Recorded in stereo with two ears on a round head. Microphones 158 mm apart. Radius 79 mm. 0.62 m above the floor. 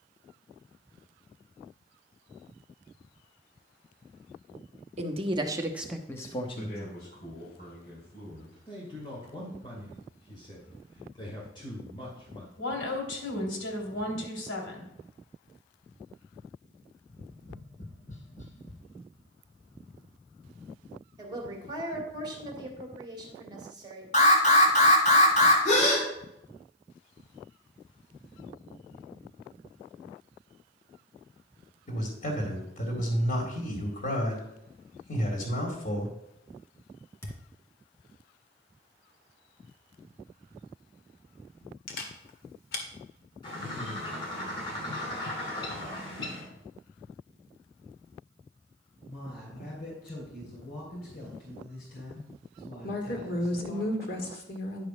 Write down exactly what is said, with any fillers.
Indeed, I should expect misfortune. The man was cool, frank, and fluent. They do not want money, he said. They have too much money. one oh two instead of one two seven. It will require a portion of the appropriation for necessary... It was evident that it was not he who cried. He had his mouth full. Margaret rose and moved restlessly around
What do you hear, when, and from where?
5.0 s a man speaking: 35° right (ahead or behind), 1.2 m; by 6.8 s 40° left (ahead or behind), 1.1 m
6.5 s a man speaking: 50° left (ahead or behind), 4.5 m
8.7 s a man speaking: 25° left (ahead or behind), 2.5 m
12.6 s a woman speaking: 75° left (ahead or behind), 3 m
17.1 s tapping: 45° left (ahead or behind), 5.5 m
21.2 s a woman speaking: 25° right (ahead or behind), 3 m
24.1 s an alarm: 40° left (ahead or behind), 2.5 m
25.6 s a gasp: 40° left (ahead or behind), 2 m
31.9 s a man speaking: 45° left (ahead or behind), 2 m
37.2 s a thud: 15° left (ahead or behind), 2.5 m
41.9 s a camera shutter: 60° left (ahead or behind), 1.8 m
43.4 s a bird: 30° left (ahead or behind), 5.5 m
49.1 s a man speaking: 50° left (ahead or behind), 3 m
52.8 s a woman speaking: 60° left (ahead or behind), 2.0 m